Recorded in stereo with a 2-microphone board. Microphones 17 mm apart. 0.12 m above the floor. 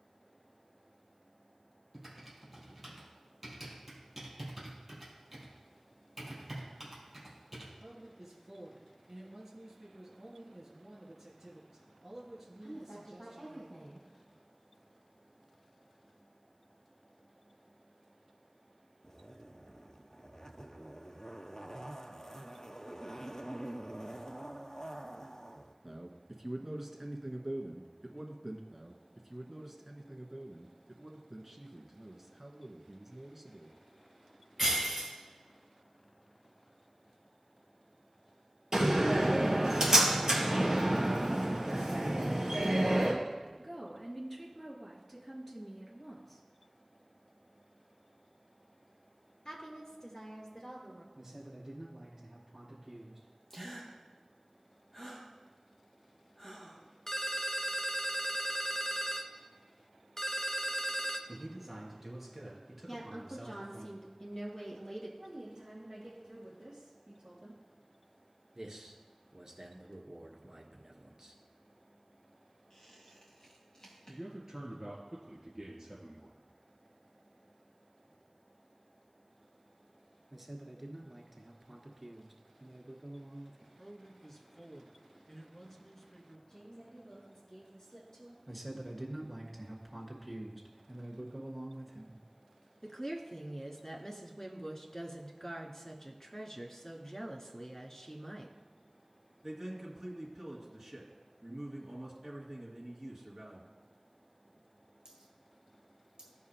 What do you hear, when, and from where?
1.9 s typing on a keyboard: 15° right (ahead or behind), 2.5 m
7.8 s a man speaking: 20° right (ahead or behind), 2 m
12.6 s a woman speaking: 45° left (ahead or behind), 3.5 m
19.0 s a zipper: 35° left (ahead or behind), 0.6 m
25.8 s a man speaking: 20° right (ahead or behind), 1.1 m
28.7 s a man speaking: 20° right (ahead or behind), 1.1 m
34.6 s breaking glass: 5° right (ahead or behind), 3 m
38.7 s a door slam: 35° right (ahead or behind), 2 m
43.6 s a woman speaking: centre (ahead or behind), 2 m
49.5 s a woman speaking: 35° left (ahead or behind), 2 m
51.1 s a man speaking: 20° right (ahead or behind), 3 m
53.5 s a gasp: 10° left (ahead or behind), 2.0 m
57.1 s a ringtone: 25° left (ahead or behind), 0.8 m
61.3 s a man speaking: 15° right (ahead or behind), 2 m
62.9 s a woman speaking: 20° left (ahead or behind), 2.5 m
65.2 s a woman speaking: 45° right (ahead or behind), 2.5 m
68.5 s a man speaking: 40° right (ahead or behind), 1.5 m
72.7 s a squeak: 25° left (ahead or behind), 2.5 m
74.1 s a man speaking: 30° right (ahead or behind), 2.0 m
80.3 s a man speaking: 10° right (ahead or behind), 1.4 m
83.8 s a man speaking: 15° left (ahead or behind), 1.1 m
86.5 s a woman speaking: 25° left (ahead or behind), 4 m
88.5 s a man speaking: 5° left (ahead or behind), 1.6 m
92.8 s a woman speaking: 30° left (ahead or behind), 1.1 m
99.4 s a man speaking: 20° right (ahead or behind), 1.8 m
105.0 s a dropped coin: 70° right (ahead or behind), 1.3 m